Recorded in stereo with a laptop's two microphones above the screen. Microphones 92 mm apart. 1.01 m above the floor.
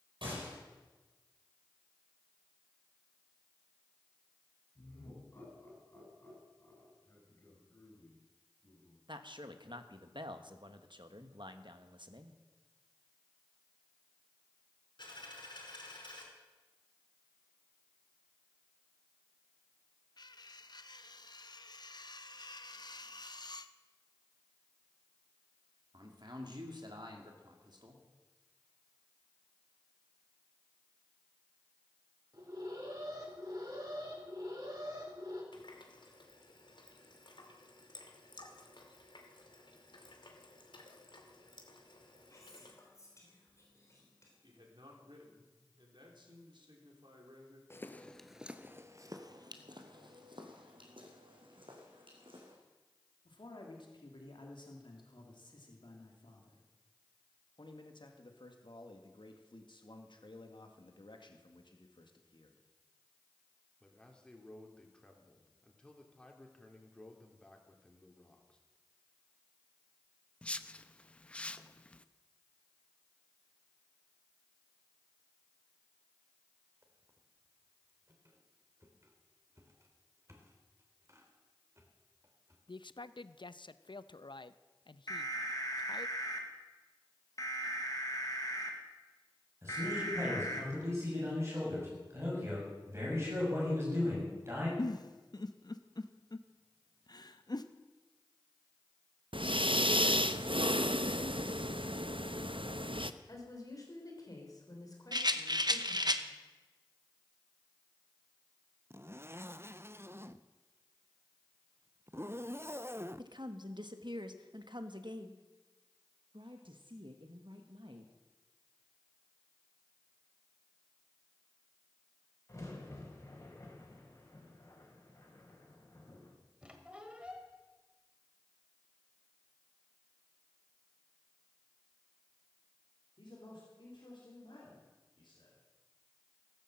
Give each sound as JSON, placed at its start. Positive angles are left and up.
{"t": 0.2, "sound": "a gunshot", "side_deg": -70, "distance_m": 6.5}
{"t": 4.8, "sound": "laughter", "side_deg": 30, "distance_m": 9.0}
{"t": 7.0, "sound": "a man speaking", "side_deg": 30, "distance_m": 6.0}
{"t": 9.1, "sound": "a man speaking", "side_deg": -65, "distance_m": 1.3}
{"t": 15.0, "sound": "a dropped coin", "side_deg": 65, "distance_m": 5.5}
{"t": 20.2, "sound": "cutlery clinking", "side_deg": 55, "distance_m": 0.6}
{"t": 25.9, "sound": "a man speaking", "side_deg": -60, "distance_m": 1.9}
{"t": 32.3, "sound": "an alarm", "side_deg": -50, "distance_m": 4.5}
{"t": 35.5, "sound": "a running tap", "side_deg": 65, "distance_m": 2.5}
{"t": 42.3, "sound": "whispering", "side_deg": 35, "distance_m": 3.5}
{"t": 44.4, "sound": "a man speaking", "side_deg": -65, "distance_m": 3.5}
{"t": 47.7, "sound": "footsteps", "side_deg": 30, "distance_m": 1.2}
{"t": 53.2, "sound": "a man speaking", "side_deg": 70, "distance_m": 2.5}
{"t": 57.6, "sound": "a man speaking", "side_deg": 65, "distance_m": 2.0}
{"t": 63.8, "sound": "a man speaking", "side_deg": 10, "distance_m": 3.0}
{"t": 70.4, "sound": "a whoosh", "side_deg": 15, "distance_m": 0.6}
{"t": 76.8, "sound": "a squeak", "side_deg": -35, "distance_m": 2.5}
{"t": 82.7, "sound": "a man speaking", "side_deg": 65, "distance_m": 0.7}
{"t": 85.1, "sound": "an alarm", "side_deg": 40, "distance_m": 1.8}
{"t": 89.6, "sound": "a man speaking", "side_deg": -30, "distance_m": 7.0}
{"t": 94.8, "sound": "a giggle", "side_deg": 50, "distance_m": 0.9}
{"t": 99.3, "sound": "breathing", "side_deg": -85, "distance_m": 0.6}
{"t": 103.3, "sound": "a woman speaking", "side_deg": 45, "distance_m": 3.0}
{"t": 105.1, "sound": "a rattle", "side_deg": -55, "distance_m": 0.8}
{"t": 108.9, "sound": "a zipper", "side_deg": -30, "distance_m": 0.5}
{"t": 113.2, "sound": "a woman speaking", "side_deg": -60, "distance_m": 1.3}
{"t": 116.3, "sound": "a woman speaking", "side_deg": -70, "distance_m": 1.1}
{"t": 122.5, "sound": "a crack", "side_deg": 40, "distance_m": 4.0}
{"t": 126.6, "sound": "a squeak", "side_deg": -15, "distance_m": 1.4}
{"t": 133.2, "sound": "a man speaking", "side_deg": 65, "distance_m": 3.5}